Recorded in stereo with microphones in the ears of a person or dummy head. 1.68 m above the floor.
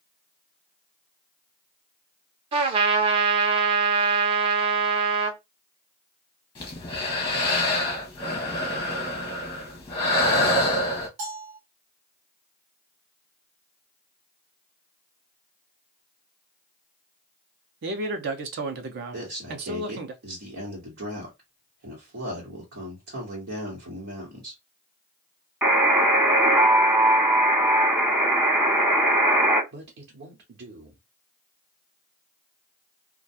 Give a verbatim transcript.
The aviator dug his toe into the ground, this, and still looking down, is the end of the drought, and a flood will come tumbling down from the mountains. But it won't do.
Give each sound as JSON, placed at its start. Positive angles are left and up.
{"t": 2.5, "sound": "a trumpet", "side_deg": -30, "distance_m": 0.6}
{"t": 6.5, "sound": "breathing", "side_deg": 25, "distance_m": 0.8}
{"t": 11.2, "sound": "a bell", "side_deg": -30, "distance_m": 2.0}
{"t": 17.8, "sound": "a man speaking", "side_deg": -50, "distance_m": 0.6}
{"t": 19.1, "sound": "a man speaking", "side_deg": -55, "distance_m": 1.2}
{"t": 25.6, "sound": "a buzzer", "side_deg": -10, "distance_m": 0.8}
{"t": 29.7, "sound": "a man speaking", "side_deg": -55, "distance_m": 0.7}